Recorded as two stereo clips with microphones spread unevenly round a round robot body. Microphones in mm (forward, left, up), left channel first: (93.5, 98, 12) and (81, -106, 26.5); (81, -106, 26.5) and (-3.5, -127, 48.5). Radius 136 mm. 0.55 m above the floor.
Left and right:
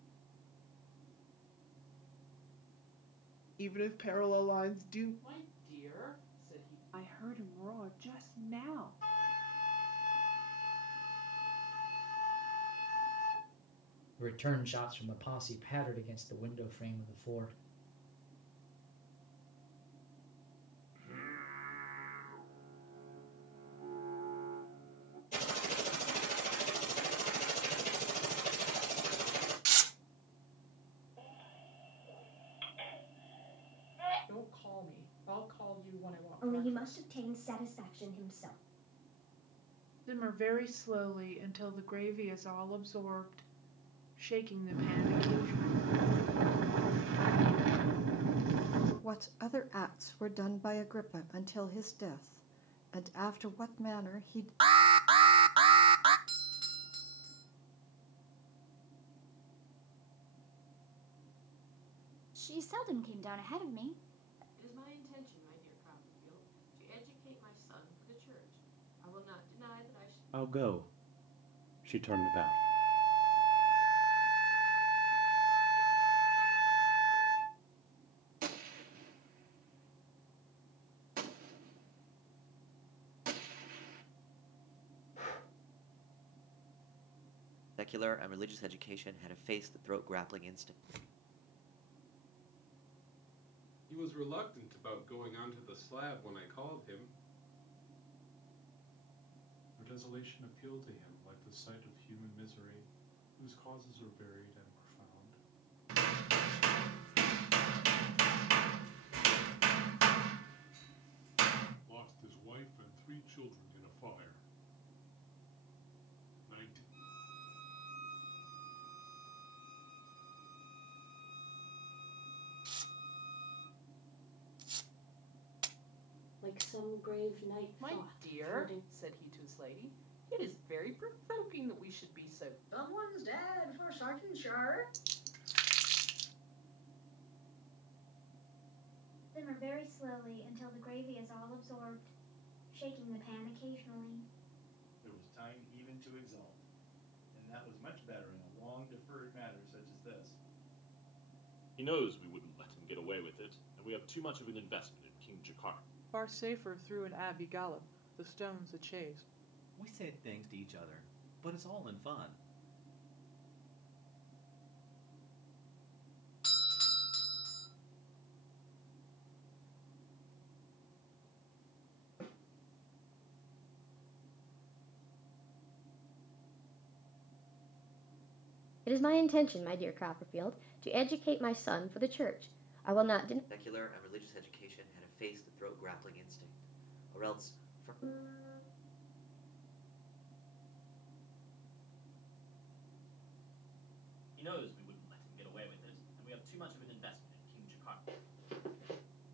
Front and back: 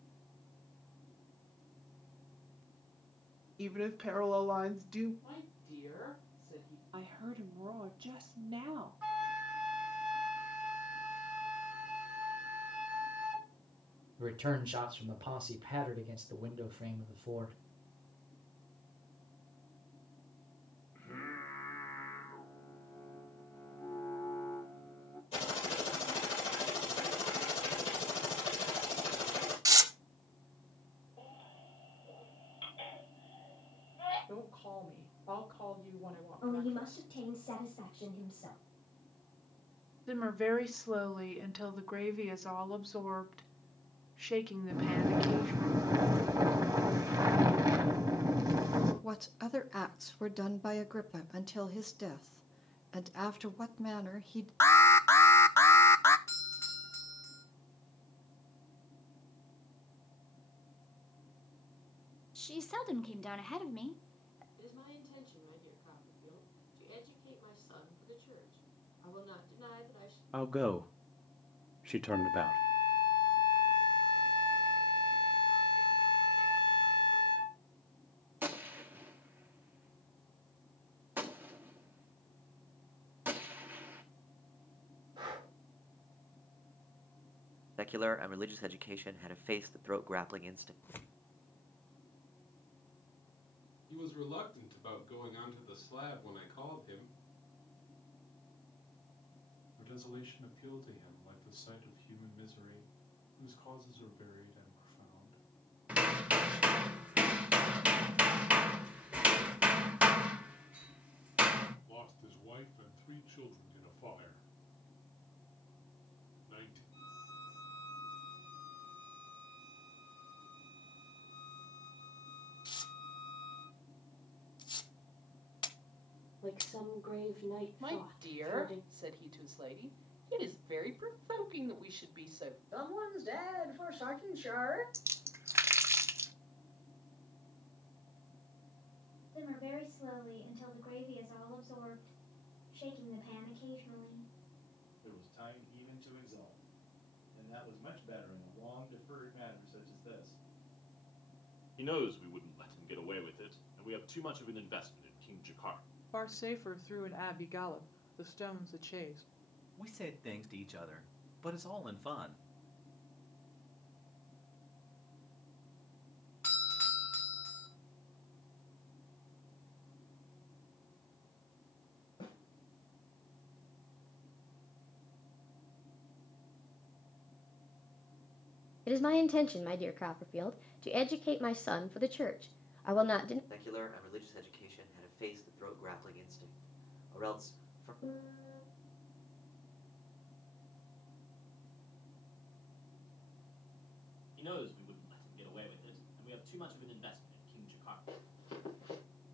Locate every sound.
3.6 s a woman speaking: 95° left, 0.8 m
5.2 s a woman speaking: 25° left, 4.5 m
6.9 s a woman speaking: 175° right, 0.9 m
9.0 s a flute: 105° left, 1.3 m
14.2 s a man speaking: 140° left, 1.4 m
20.9 s singing: 35° right, 2.5 m
25.3 s typing on a keyboard: 35° left, 6 m
29.6 s tearing paper: 115° right, 0.8 m
31.2 s a baby crying: straight ahead, 7.5 m
34.3 s a woman speaking: 60° left, 3.5 m
36.4 s a woman speaking: straight ahead, 2.5 m
40.1 s a woman speaking: 65° right, 1.6 m
44.7 s snoring: 110° right, 1.8 m
49.0 s a woman speaking: 55° left, 0.8 m
54.6 s an alarm: 30° right, 0.6 m
56.3 s a doorbell: 25° right, 1.9 m
62.4 s a woman speaking: 25° right, 0.9 m
64.6 s a woman speaking: 10° right, 5.5 m
70.3 s a man speaking: 65° right, 0.7 m
72.1 s a flute: 5° right, 5 m
78.4 s a gunshot: 95° right, 1.4 m
85.2 s breathing: 140° left, 0.7 m
87.8 s a man speaking: 90° right, 0.6 m
90.8 s tearing paper: 55° right, 0.9 m
93.9 s a man speaking: 5° left, 7 m
99.8 s a man speaking: 20° left, 8.5 m
105.9 s hammering: 85° right, 1.5 m
111.9 s a man speaking: 15° left, 4.5 m
116.9 s a violin: 40° left, 5.5 m
122.7 s tearing paper: 25° right, 0.6 m
126.4 s a woman speaking: 55° left, 1.8 m
127.8 s a woman speaking: 170° right, 1.2 m
132.7 s a man speaking: 115° left, 2.5 m
134.9 s a splash: 95° right, 0.5 m
139.3 s a woman speaking: 5° left, 9 m
145.0 s a man speaking: 10° left, 9 m
151.8 s a man speaking: 30° left, 1.7 m
156.1 s a woman speaking: 15° right, 1.2 m
159.8 s a man speaking: 60° right, 1.5 m
166.4 s a doorbell: 45° left, 2 m
172.2 s a snare drum: 5° left, 8.5 m
178.9 s a woman speaking: 25° left, 0.7 m
183.5 s a man speaking: 50° left, 2.5 m
188.0 s a piano: 10° left, 5 m
194.4 s a man speaking: 10° left, 8.5 m
198.1 s running footsteps: 30° left, 6.5 m